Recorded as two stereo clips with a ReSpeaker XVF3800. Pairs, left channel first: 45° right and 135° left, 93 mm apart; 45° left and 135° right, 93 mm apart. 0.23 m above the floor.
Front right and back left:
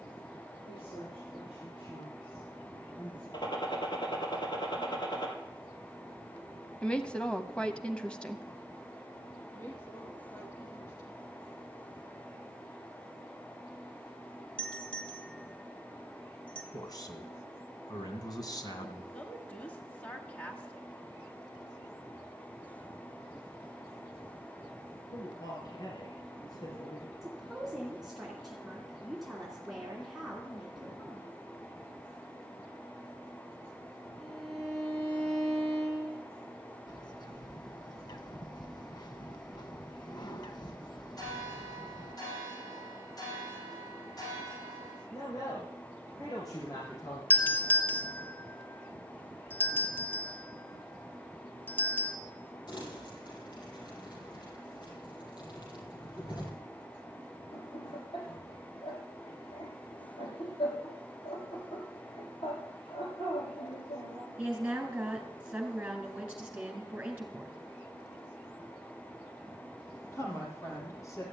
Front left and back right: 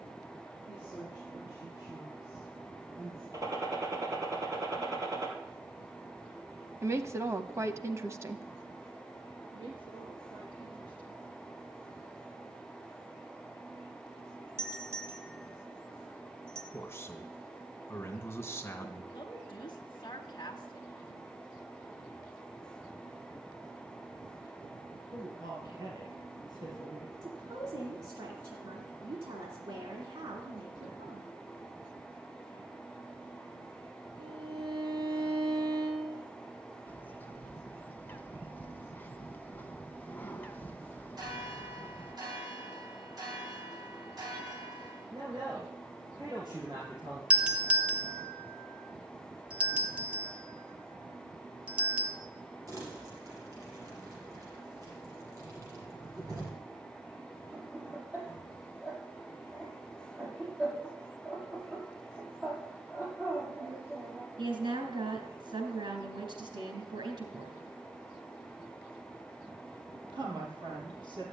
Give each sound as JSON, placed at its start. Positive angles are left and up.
{"t": 0.7, "sound": "a woman speaking", "azimuth_deg": -60, "distance_m": 8.0}
{"t": 3.3, "sound": "a gunshot", "azimuth_deg": -80, "distance_m": 2.5}
{"t": 6.8, "sound": "a woman speaking", "azimuth_deg": -115, "distance_m": 1.0}
{"t": 9.5, "sound": "a woman speaking", "azimuth_deg": -110, "distance_m": 5.0}
{"t": 14.6, "sound": "a doorbell", "azimuth_deg": -110, "distance_m": 2.5}
{"t": 16.7, "sound": "a man speaking", "azimuth_deg": -15, "distance_m": 2.5}
{"t": 19.1, "sound": "a woman speaking", "azimuth_deg": 15, "distance_m": 1.3}
{"t": 25.1, "sound": "a woman speaking", "azimuth_deg": -85, "distance_m": 4.5}
{"t": 27.2, "sound": "a woman speaking", "azimuth_deg": -135, "distance_m": 2.5}
{"t": 34.2, "sound": "a violin", "azimuth_deg": -130, "distance_m": 3.5}
{"t": 36.9, "sound": "a bird", "azimuth_deg": -20, "distance_m": 1.0}
{"t": 41.1, "sound": "a bell", "azimuth_deg": -90, "distance_m": 7.5}
{"t": 45.1, "sound": "a man speaking", "azimuth_deg": -85, "distance_m": 7.5}
{"t": 47.3, "sound": "a doorbell", "azimuth_deg": -80, "distance_m": 1.5}
{"t": 52.7, "sound": "crumpling", "azimuth_deg": -85, "distance_m": 6.5}
{"t": 57.5, "sound": "laughter", "azimuth_deg": -65, "distance_m": 8.5}
{"t": 64.4, "sound": "a woman speaking", "azimuth_deg": -150, "distance_m": 3.5}
{"t": 70.1, "sound": "a woman speaking", "azimuth_deg": -100, "distance_m": 5.5}